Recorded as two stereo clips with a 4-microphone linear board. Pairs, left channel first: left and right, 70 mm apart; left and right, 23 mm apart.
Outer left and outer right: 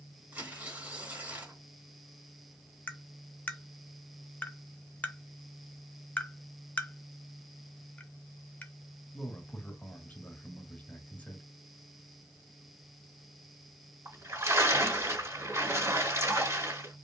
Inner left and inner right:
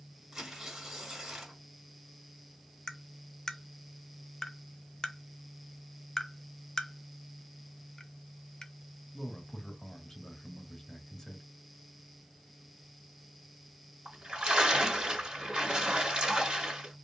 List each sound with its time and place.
0.3 s tearing paper: 25° right (ahead or behind), 1.3 m
2.9 s tapping: 25° left (ahead or behind), 0.6 m
9.1 s a man speaking: 20° left (ahead or behind), 1.2 m
14.1 s a splash: 40° right (ahead or behind), 2.5 m